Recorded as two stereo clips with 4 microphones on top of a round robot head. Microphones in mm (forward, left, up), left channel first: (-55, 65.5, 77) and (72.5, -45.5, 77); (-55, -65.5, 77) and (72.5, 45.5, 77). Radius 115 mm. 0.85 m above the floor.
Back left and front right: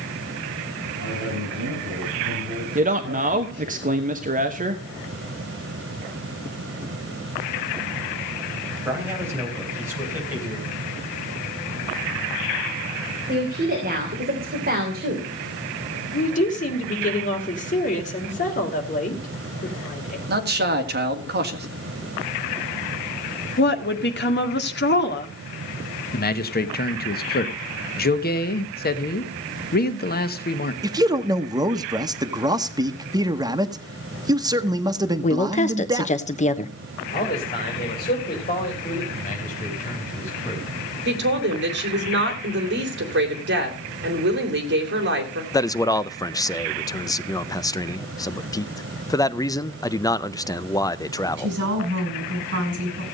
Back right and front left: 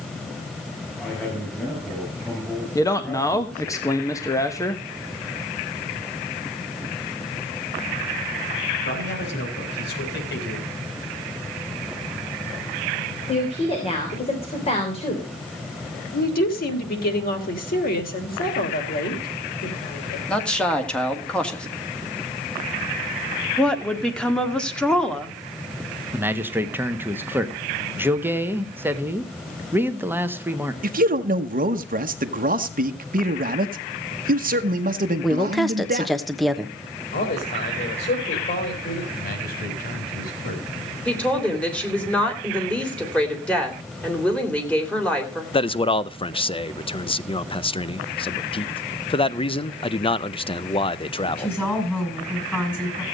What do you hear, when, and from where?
1.0 s a man speaking: 55° right, 8.5 m
2.8 s a man speaking: 70° right, 1.1 m
8.8 s a man speaking: 120° right, 4.5 m
13.3 s a woman speaking: 80° right, 3.5 m
16.1 s a woman speaking: 175° right, 3 m
20.3 s a man speaking: 55° right, 2 m
23.6 s a woman speaking: 135° left, 1.6 m
26.1 s a man speaking: 120° left, 1.2 m
30.8 s a man speaking: 20° left, 1.1 m
35.2 s a woman speaking: 130° left, 1.1 m
37.1 s a man speaking: 175° right, 4 m
39.1 s a man speaking: 170° right, 5 m
41.0 s a woman speaking: 55° right, 3.5 m
45.5 s a man speaking: 170° right, 0.6 m
51.4 s a woman speaking: 60° right, 7.5 m